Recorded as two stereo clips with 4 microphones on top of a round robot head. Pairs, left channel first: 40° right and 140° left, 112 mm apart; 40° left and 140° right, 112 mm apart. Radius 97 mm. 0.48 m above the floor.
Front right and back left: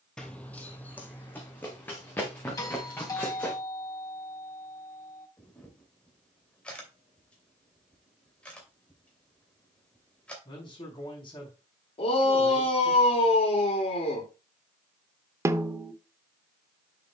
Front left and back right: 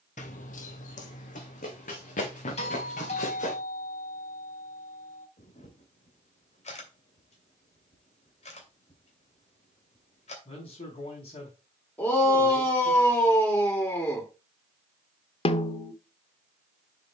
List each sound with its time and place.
0.2 s running footsteps: 40° left, 0.5 m; by 3.6 s 35° left, 4.5 m
2.6 s a doorbell: 20° left, 4.5 m
5.4 s a camera shutter: 40° left, 2.5 m
10.4 s a man speaking: 15° left, 3.5 m
12.0 s a shout: 30° right, 2 m
15.4 s a snare drum: 75° left, 0.7 m